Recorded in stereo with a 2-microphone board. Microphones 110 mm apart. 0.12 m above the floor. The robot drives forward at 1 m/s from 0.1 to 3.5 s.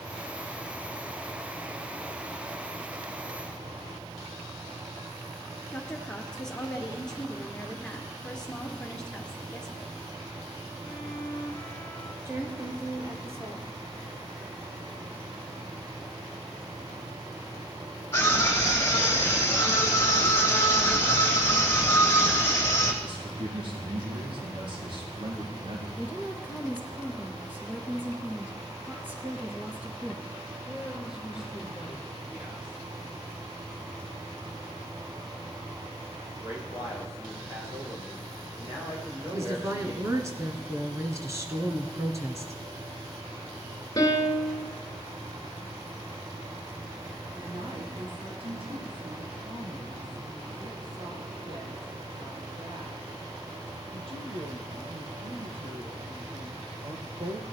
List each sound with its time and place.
5.7 s a woman speaking: 10° left (ahead or behind), 2 m
10.8 s a violin: 30° left (ahead or behind), 1.4 m
12.2 s a woman speaking: 25° right (ahead or behind), 2.5 m
18.1 s a scream: 25° left (ahead or behind), 5 m
23.0 s a man speaking: 55° right (ahead or behind), 4 m
26.0 s a woman speaking: 15° right (ahead or behind), 2 m
30.7 s a woman speaking: 10° right (ahead or behind), 4 m
36.3 s a man speaking: 25° right (ahead or behind), 6 m
39.3 s a woman speaking: 30° right (ahead or behind), 1.2 m
44.0 s a piano: 35° left (ahead or behind), 2.0 m
47.3 s a woman speaking: 60° right (ahead or behind), 4.5 m
53.9 s a man speaking: 55° right (ahead or behind), 2.5 m